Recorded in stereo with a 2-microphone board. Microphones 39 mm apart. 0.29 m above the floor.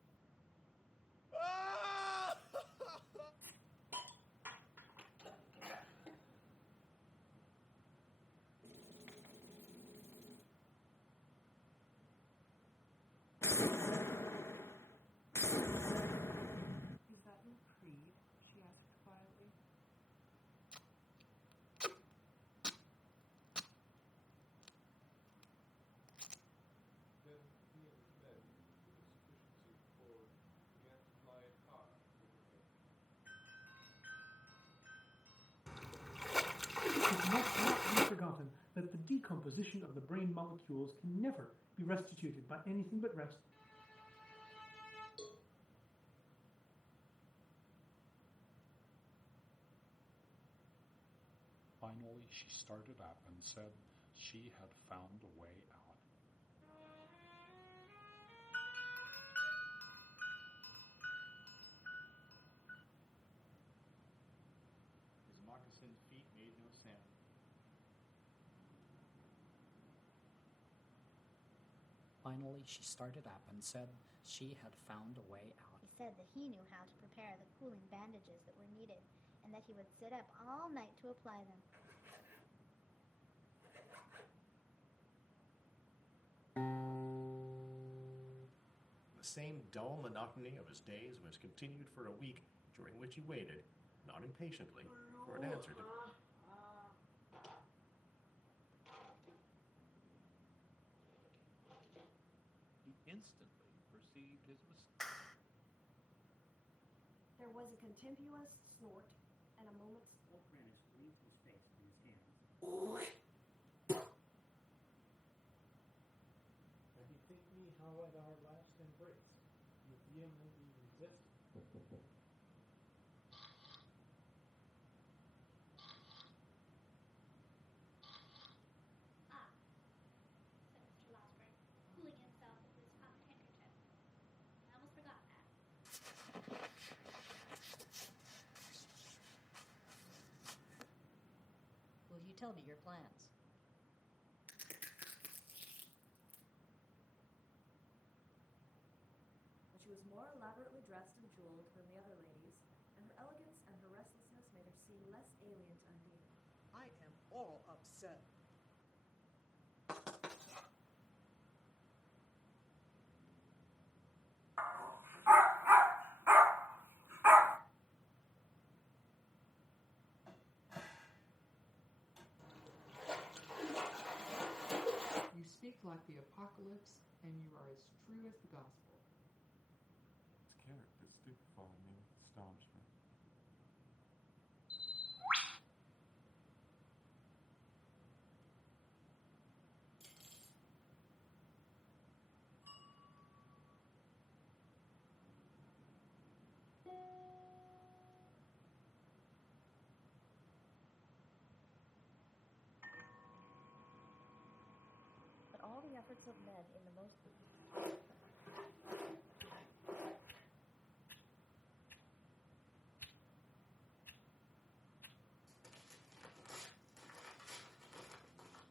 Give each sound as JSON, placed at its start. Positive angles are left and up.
{"t": 1.3, "sound": "crying", "side_deg": 10, "distance_m": 0.6}
{"t": 3.4, "sound": "a hiss", "side_deg": -55, "distance_m": 2.5}
{"t": 5.0, "sound": "a sneeze", "side_deg": -30, "distance_m": 8.5}
{"t": 8.6, "sound": "writing", "side_deg": -60, "distance_m": 3.0}
{"t": 13.4, "sound": "an explosion", "side_deg": 80, "distance_m": 0.5}
{"t": 17.1, "sound": "a woman speaking", "side_deg": 45, "distance_m": 1.9}
{"t": 20.7, "sound": "tape being pulled", "side_deg": -25, "distance_m": 0.8}
{"t": 27.2, "sound": "a man speaking", "side_deg": -20, "distance_m": 8.0}
{"t": 33.2, "sound": "a doorbell", "side_deg": -40, "distance_m": 6.5}
{"t": 35.7, "sound": "a splash", "side_deg": -10, "distance_m": 0.8}
{"t": 37.1, "sound": "a man speaking", "side_deg": 30, "distance_m": 2.0}
{"t": 43.5, "sound": "a violin", "side_deg": 15, "distance_m": 4.0}
{"t": 45.2, "sound": "a cowbell", "side_deg": 0, "distance_m": 3.5}
{"t": 51.8, "sound": "a man speaking", "side_deg": -25, "distance_m": 1.2}
{"t": 56.6, "sound": "a trumpet", "side_deg": -50, "distance_m": 4.5}
{"t": 58.5, "sound": "a doorbell", "side_deg": 25, "distance_m": 1.9}
{"t": 65.3, "sound": "a man speaking", "side_deg": 25, "distance_m": 2.5}
{"t": 72.2, "sound": "a man speaking", "side_deg": 10, "distance_m": 0.9}
{"t": 75.8, "sound": "a woman speaking", "side_deg": -25, "distance_m": 1.1}
{"t": 81.7, "sound": "a zipper", "side_deg": -60, "distance_m": 3.5}
{"t": 86.6, "sound": "a guitar", "side_deg": 35, "distance_m": 1.9}
{"t": 89.1, "sound": "a man speaking", "side_deg": -5, "distance_m": 1.7}
{"t": 94.8, "sound": "laughter", "side_deg": -30, "distance_m": 7.5}
{"t": 97.3, "sound": "a drawer", "side_deg": -10, "distance_m": 5.0}
{"t": 102.8, "sound": "a man speaking", "side_deg": -25, "distance_m": 1.1}
{"t": 105.0, "sound": "a clap", "side_deg": 10, "distance_m": 1.2}
{"t": 107.4, "sound": "a woman speaking", "side_deg": -35, "distance_m": 2.0}
{"t": 110.3, "sound": "a man speaking", "side_deg": 60, "distance_m": 2.5}
{"t": 112.6, "sound": "throat clearing", "side_deg": -50, "distance_m": 3.0}
{"t": 117.0, "sound": "a man speaking", "side_deg": -30, "distance_m": 5.5}
{"t": 121.5, "sound": "knocking", "side_deg": 5, "distance_m": 3.0}
{"t": 123.3, "sound": "a camera shutter", "side_deg": 10, "distance_m": 5.5}
{"t": 129.3, "sound": "a woman speaking", "side_deg": -15, "distance_m": 5.0}
{"t": 135.8, "sound": "a squeak", "side_deg": -5, "distance_m": 0.7}
{"t": 142.1, "sound": "a woman speaking", "side_deg": 20, "distance_m": 1.1}
{"t": 144.5, "sound": "a crack", "side_deg": -40, "distance_m": 3.0}
{"t": 149.7, "sound": "a woman speaking", "side_deg": -45, "distance_m": 3.0}
{"t": 156.7, "sound": "a woman speaking", "side_deg": 10, "distance_m": 1.3}
{"t": 159.9, "sound": "writing", "side_deg": -15, "distance_m": 7.5}
{"t": 164.6, "sound": "a dog barking", "side_deg": -55, "distance_m": 1.1}
{"t": 170.3, "sound": "a cupboard door", "side_deg": 10, "distance_m": 2.0}
{"t": 172.4, "sound": "a splash", "side_deg": -5, "distance_m": 6.5}
{"t": 175.3, "sound": "a woman speaking", "side_deg": 15, "distance_m": 3.0}
{"t": 180.4, "sound": "a man speaking", "side_deg": 40, "distance_m": 1.5}
{"t": 184.7, "sound": "a bird", "side_deg": -30, "distance_m": 0.6}
{"t": 190.0, "sound": "cutlery clinking", "side_deg": 0, "distance_m": 5.0}
{"t": 192.6, "sound": "a bell", "side_deg": -50, "distance_m": 4.0}
{"t": 196.8, "sound": "a piano", "side_deg": -15, "distance_m": 6.0}
{"t": 202.8, "sound": "a microwave", "side_deg": -65, "distance_m": 2.5}
{"t": 205.5, "sound": "a woman speaking", "side_deg": 30, "distance_m": 1.0}
{"t": 207.2, "sound": "a drawer", "side_deg": -35, "distance_m": 6.5}
{"t": 209.4, "sound": "a whoosh", "side_deg": 45, "distance_m": 1.0}
{"t": 215.5, "sound": "tearing paper", "side_deg": 5, "distance_m": 6.0}